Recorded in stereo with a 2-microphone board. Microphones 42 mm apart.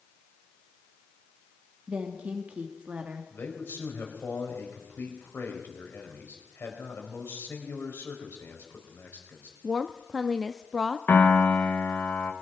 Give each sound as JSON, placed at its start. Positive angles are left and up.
{"t": 1.9, "sound": "a woman speaking", "side_deg": -35, "distance_m": 1.4}
{"t": 3.3, "sound": "a man speaking", "side_deg": 65, "distance_m": 4.0}
{"t": 9.6, "sound": "a woman speaking", "side_deg": 10, "distance_m": 0.5}
{"t": 11.1, "sound": "a piano", "side_deg": 45, "distance_m": 1.5}